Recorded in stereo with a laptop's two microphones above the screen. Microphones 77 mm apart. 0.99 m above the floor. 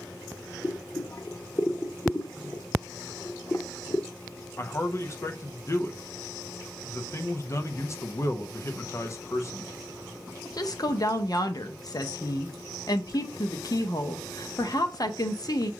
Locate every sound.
0.6 s boiling: 35° left (ahead or behind), 0.7 m
4.6 s a man speaking: 40° left (ahead or behind), 0.6 m
10.4 s a woman speaking: 55° left (ahead or behind), 0.6 m